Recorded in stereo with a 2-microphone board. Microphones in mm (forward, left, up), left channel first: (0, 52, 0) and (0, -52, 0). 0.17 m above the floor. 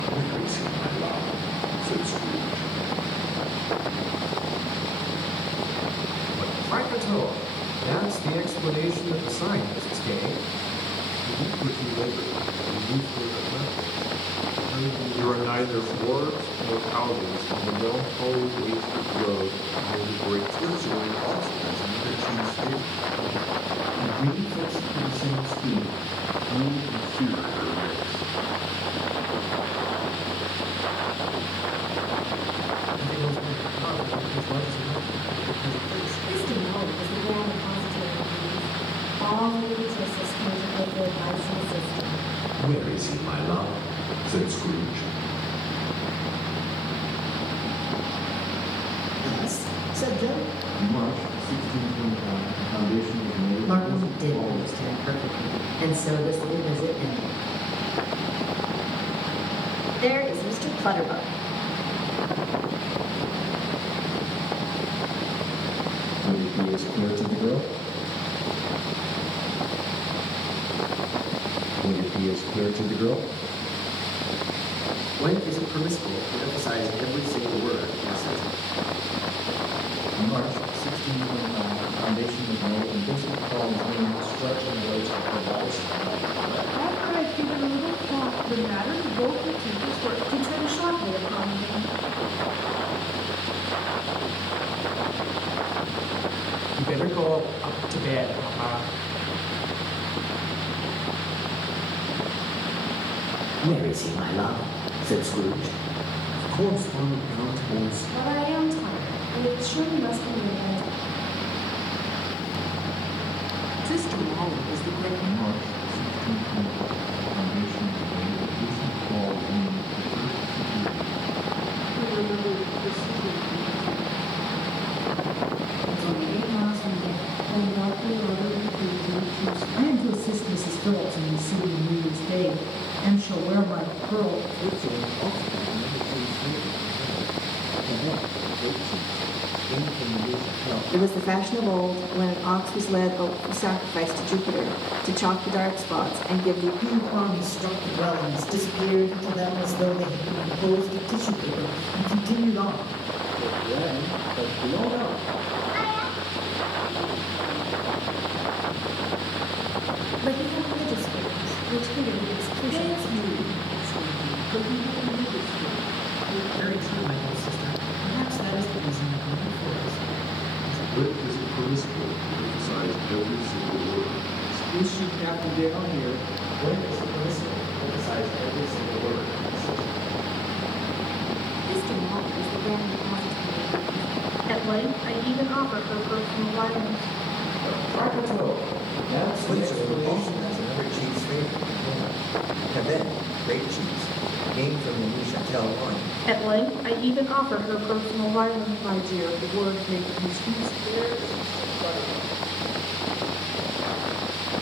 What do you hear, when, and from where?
0.1 s a man speaking: 20° right (ahead or behind), 2 m
6.4 s a man speaking: 35° left (ahead or behind), 1.2 m
11.2 s a man speaking: 35° left (ahead or behind), 1.4 m
15.2 s a man speaking: 25° left (ahead or behind), 1.1 m
20.5 s a man speaking: 35° left (ahead or behind), 1.7 m
24.0 s a man speaking: 40° left (ahead or behind), 2.0 m
26.5 s a man speaking: 15° left (ahead or behind), 2 m
33.0 s a man speaking: 40° left (ahead or behind), 1.5 m
36.3 s a woman speaking: 40° left (ahead or behind), 3.5 m
42.6 s a man speaking: 15° right (ahead or behind), 1.6 m
49.2 s a man speaking: 30° right (ahead or behind), 3 m
50.8 s a man speaking: 25° left (ahead or behind), 1.5 m
53.7 s a woman speaking: 15° right (ahead or behind), 1.8 m
60.0 s a woman speaking: 10° left (ahead or behind), 1.0 m
66.2 s a man speaking: 50° left (ahead or behind), 2.5 m
71.8 s a man speaking: 10° right (ahead or behind), 1.2 m
75.2 s a man speaking: 20° left (ahead or behind), 1.9 m
80.2 s a man speaking: 30° left (ahead or behind), 2 m
84.2 s a man speaking: 55° right (ahead or behind), 3.5 m
86.7 s a woman speaking: 10° left (ahead or behind), 1.8 m
90.3 s a woman speaking: 10° right (ahead or behind), 2.5 m
96.8 s a woman speaking: 5° left (ahead or behind), 1.0 m
103.6 s a man speaking: 5° left (ahead or behind), 2.5 m
106.3 s a man speaking: 20° right (ahead or behind), 2.5 m
108.1 s a woman speaking: 30° right (ahead or behind), 3 m
113.8 s a woman speaking: 5° right (ahead or behind), 1.3 m
115.2 s a man speaking: 15° left (ahead or behind), 1.7 m
122.0 s a woman speaking: centre (ahead or behind), 3.5 m
125.9 s a woman speaking: 25° left (ahead or behind), 1.7 m
127.5 s a woman speaking: 30° left (ahead or behind), 1.6 m
129.8 s a woman speaking: 25° right (ahead or behind), 1.7 m
134.5 s a man speaking: 55° right (ahead or behind), 2.5 m
140.9 s a woman speaking: 20° left (ahead or behind), 1.1 m
146.8 s a man speaking: 40° left (ahead or behind), 2.5 m
153.4 s a man speaking: 55° right (ahead or behind), 3.5 m
155.7 s a child speaking: centre (ahead or behind), 3.5 m
160.2 s a woman speaking: centre (ahead or behind), 2 m
162.7 s a woman speaking: 5° left (ahead or behind), 3 m
164.5 s a woman speaking: 15° left (ahead or behind), 2 m
166.6 s a man speaking: 40° left (ahead or behind), 1.8 m
170.9 s a man speaking: 45° left (ahead or behind), 1.5 m
174.7 s a woman speaking: 15° left (ahead or behind), 1.7 m
176.6 s a man speaking: 35° left (ahead or behind), 3.5 m
181.7 s a woman speaking: 25° right (ahead or behind), 1.9 m
184.5 s a woman speaking: 15° left (ahead or behind), 1.3 m
187.6 s a man speaking: 40° left (ahead or behind), 2.5 m
189.4 s a man speaking: 30° left (ahead or behind), 2.5 m
196.3 s a woman speaking: 15° left (ahead or behind), 1.0 m
198.8 s a woman speaking: 20° left (ahead or behind), 1.3 m
200.8 s a woman speaking: 35° right (ahead or behind), 3.5 m